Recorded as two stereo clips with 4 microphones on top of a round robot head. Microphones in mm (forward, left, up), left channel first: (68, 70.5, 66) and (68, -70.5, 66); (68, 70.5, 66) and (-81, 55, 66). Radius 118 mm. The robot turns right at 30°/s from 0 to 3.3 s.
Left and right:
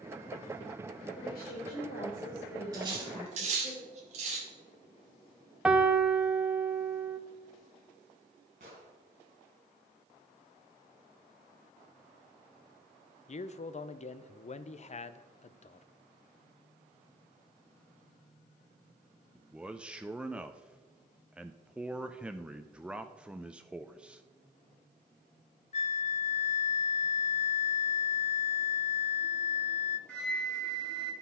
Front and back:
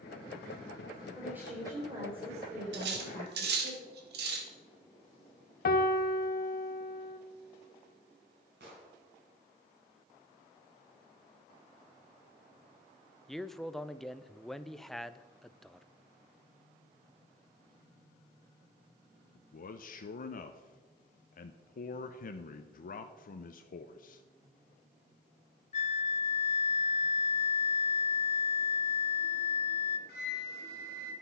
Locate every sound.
1.1 s a woman speaking: 100° left, 4 m; by 3.7 s 165° left, 4 m
2.7 s cutlery clinking: 160° right, 1.3 m; by 4.5 s 145° right, 1.3 m
5.7 s a piano: 5° right, 0.8 m
8.6 s an explosion: 145° right, 3.5 m
13.3 s a man speaking: 95° left, 0.6 m
19.4 s a man speaking: 5° right, 0.6 m
25.7 s a flute: 50° left, 0.5 m
30.1 s a flute: 10° left, 2 m